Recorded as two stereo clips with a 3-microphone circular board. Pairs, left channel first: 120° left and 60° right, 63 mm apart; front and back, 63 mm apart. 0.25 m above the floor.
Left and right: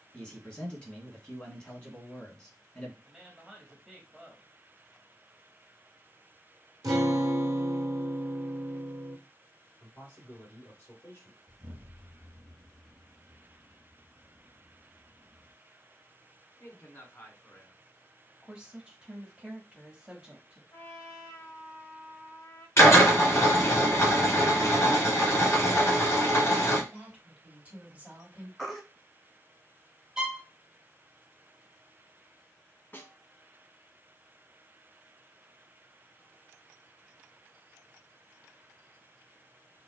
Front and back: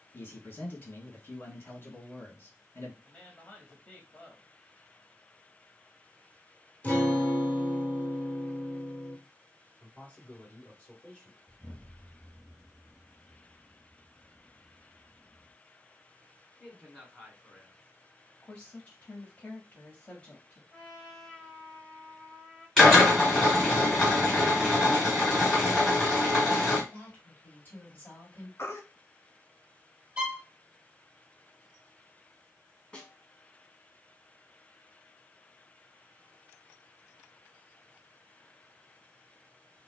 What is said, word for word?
Easy presented to me with a few unintelligible words, and a... The man behind is a big boat. Impossibility of solfation. King cannot hide forever. Or such turn of character is subject to... That would be to absolve him.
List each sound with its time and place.
0.1 s a man speaking: 50° left, 2 m
3.0 s a woman speaking: 15° left, 1.0 m
6.8 s a guitar: 65° right, 1.7 m
9.8 s a man speaking: 70° left, 3 m
11.5 s an explosion: 110° right, 1.2 m
16.6 s a man speaking: 75° left, 1.8 m
18.4 s a woman speaking: 5° right, 1.0 m
20.7 s a trumpet: 85° left, 2 m
22.8 s a drill: 85° left, 2.5 m
26.9 s a woman speaking: 10° right, 1.8 m
28.6 s a baby crying: 35° left, 0.9 m
30.2 s a violin: 125° right, 0.8 m
32.9 s a snare drum: 70° left, 0.9 m